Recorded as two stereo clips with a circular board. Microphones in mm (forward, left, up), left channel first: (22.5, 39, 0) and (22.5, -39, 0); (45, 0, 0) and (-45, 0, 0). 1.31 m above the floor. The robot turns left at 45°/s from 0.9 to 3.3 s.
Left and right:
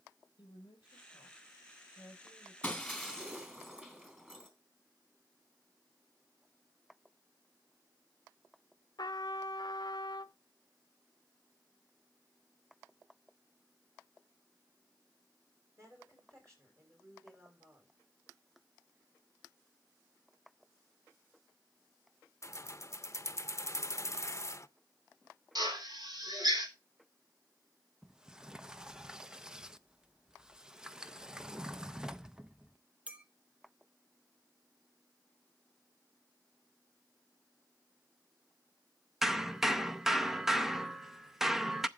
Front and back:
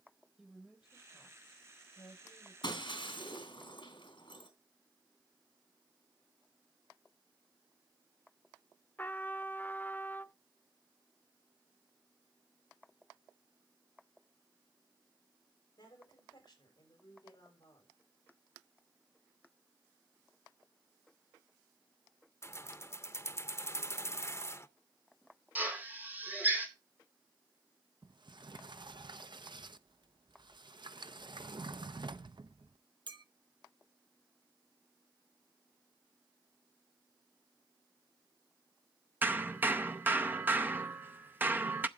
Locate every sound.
0.4 s a woman speaking: 95° left, 5.5 m; by 2.5 s 20° left, 5.5 m
2.6 s breaking glass: 15° left, 3.5 m; by 4.5 s 15° right, 3.5 m
9.0 s a trumpet: 70° left, 0.5 m
15.8 s a woman speaking: 40° right, 6.5 m
22.4 s keys jangling: 50° left, 0.6 m
25.6 s a drill: 110° right, 3 m
28.0 s a sliding door: 170° right, 0.7 m
33.1 s a clink: 160° right, 1.0 m
39.2 s hammering: 165° right, 0.6 m